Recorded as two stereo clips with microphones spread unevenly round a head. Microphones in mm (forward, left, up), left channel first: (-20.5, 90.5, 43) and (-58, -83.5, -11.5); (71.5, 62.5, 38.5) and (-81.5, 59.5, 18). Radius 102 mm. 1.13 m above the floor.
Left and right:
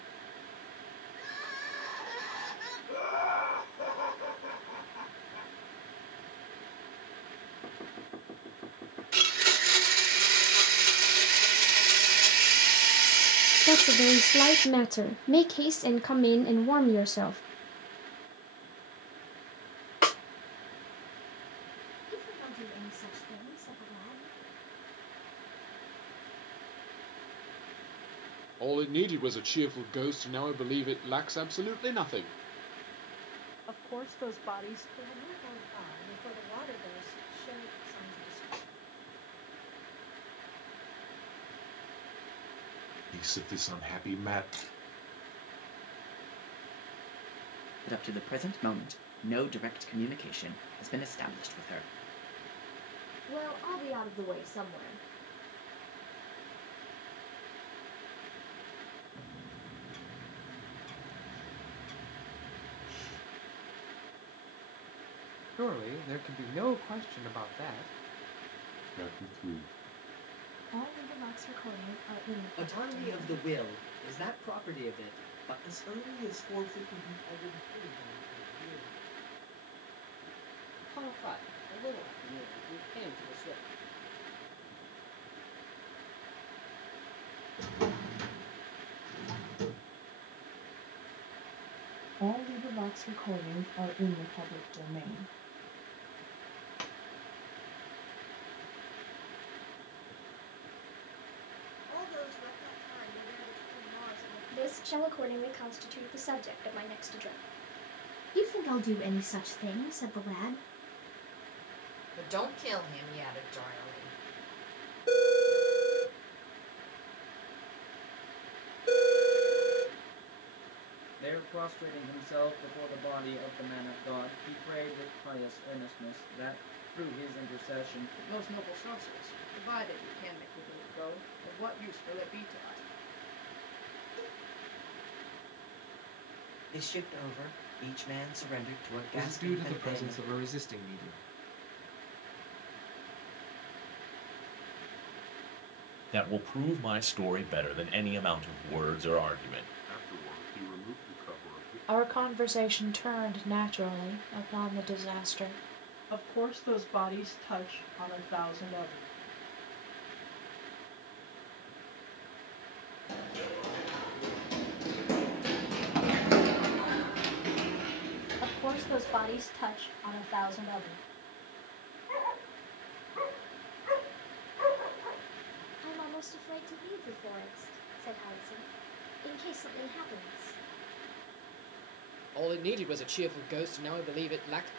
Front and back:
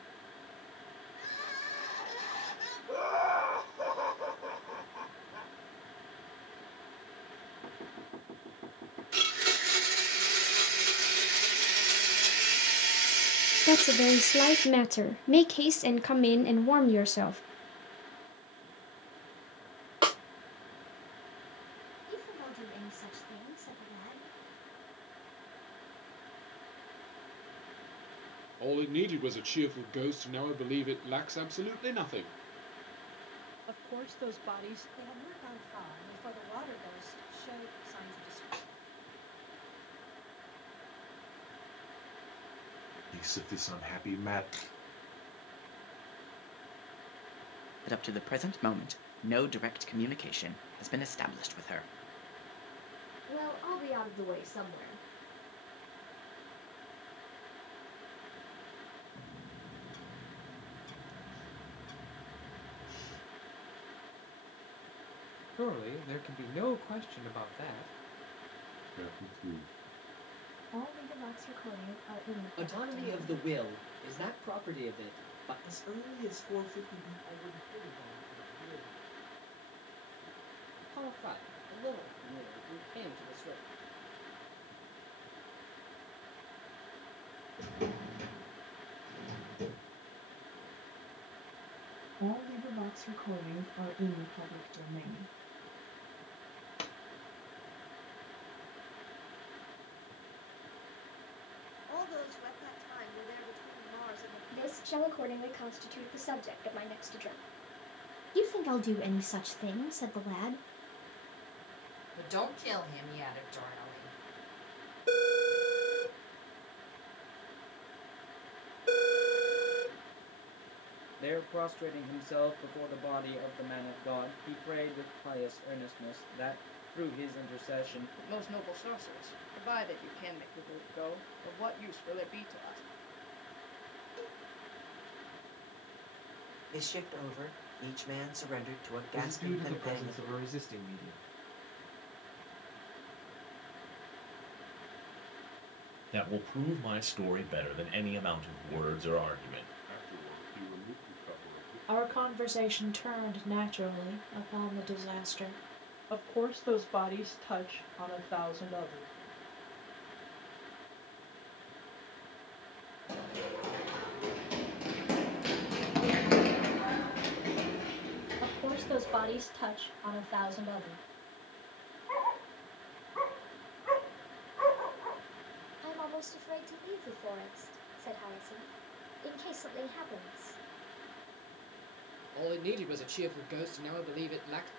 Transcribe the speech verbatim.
That's a very slight matter. Make haste and come in and warm yourself. Ethan don't do any such things, said the lad. All it needed was a cheerful ghost, and now I believe it lacks absolutely nothing. Of course, those bodies, they had not gone far before the water ghost showed signs of distress. Peace of this unhappy mat. But up to the present moment, no direct communication has been established with her. Well, I'll be out of the way somewhere. Surely, there can be no question about that. Chapter three. All Leverlock's recordings are in the autonomy of the will. Is that property of it? But as early as four fifty B, I wouldn't put it down around here. Upon a Friday, a little after noon, we came to this river. All Leverlock's recordings are in the public domain. This shall accordingly constitute the subject of my next address. You think I'll do any such thing, said the lad. But don't kill him, he added dryly. There prostrating himself before the body of the man of God, he prayed with pious earnestness that, through his intercession, most noble sorceress, provided you can make the babe go, of what use will it be to us? His shift over, each man surrendered to a gasping This is due to the presence of a resisting medium. That will prove my story better than any amount of words or argument. Afterward, he removed the cover of the... Our conversation turned naturally upon the disaster. Of course those bodies touch on a thousand others. Of course those bodies touch on a thousand others. I'm almost afraid to leave the forest, said Hyacinth, in case something happens. All it needed was a cheerful ghost, and now I believe it lacks...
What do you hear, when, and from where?
1.1 s crying: 10° left, 1.0 m
2.9 s laughter: 115° left, 2 m
7.6 s knocking: 160° left, 1.9 m
9.1 s a blender: 145° right, 0.8 m
13.7 s a woman speaking: 5° right, 0.5 m
20.0 s a snare drum: 125° left, 1.8 m
22.1 s a woman speaking: 20° left, 1.4 m
28.6 s a man speaking: 150° right, 0.7 m
33.7 s a woman speaking: 155° left, 0.6 m
35.0 s a woman speaking: 110° left, 2 m
38.5 s a snare drum: 125° left, 2.5 m
43.1 s a man speaking: 75° right, 0.9 m
44.5 s a camera shutter: 30° right, 1.6 m
47.9 s a man speaking: 25° left, 0.6 m
53.3 s a woman speaking: 10° left, 0.9 m
59.1 s a bird: 55° right, 0.6 m
65.6 s a man speaking: 50° right, 0.7 m
69.0 s a man speaking: 170° left, 1.3 m
70.7 s a woman speaking: 90° right, 1.1 m
72.6 s a man speaking: 125° left, 1.8 m
75.6 s a woman speaking: 15° right, 1.6 m
77.2 s a woman speaking: 110° left, 2 m
80.9 s a man speaking: 145° left, 0.9 m
87.6 s a drawer: 120° right, 0.7 m
92.2 s a woman speaking: 165° right, 0.9 m
96.8 s a pop: 55° left, 0.9 m
101.9 s a woman speaking: 25° left, 0.9 m
104.5 s a woman speaking: 55° right, 1.5 m
108.3 s a woman speaking: 40° left, 0.8 m
112.2 s a woman speaking: 15° right, 1.9 m
115.1 s a phone ringing: 140° left, 1.5 m
121.2 s a man speaking: 30° left, 0.8 m
128.2 s a woman speaking: 25° left, 0.9 m
134.2 s a cowbell: 100° left, 1.8 m
136.7 s a man speaking: 115° left, 2 m
139.1 s a man speaking: 100° right, 1.1 m
146.1 s a man speaking: 140° right, 0.8 m
149.9 s a man speaking: 165° left, 1.6 m
151.9 s a woman speaking: 145° right, 0.8 m
156.1 s a woman speaking: 80° left, 1.3 m
163.1 s running footsteps: 100° left, 2.0 m; by 169.4 s 60° right, 2.0 m
168.4 s a woman speaking: 125° left, 2 m
172.1 s a dog barking: 80° left, 1.6 m
175.8 s a woman speaking: 110° left, 1.9 m
182.3 s a man speaking: 145° right, 0.7 m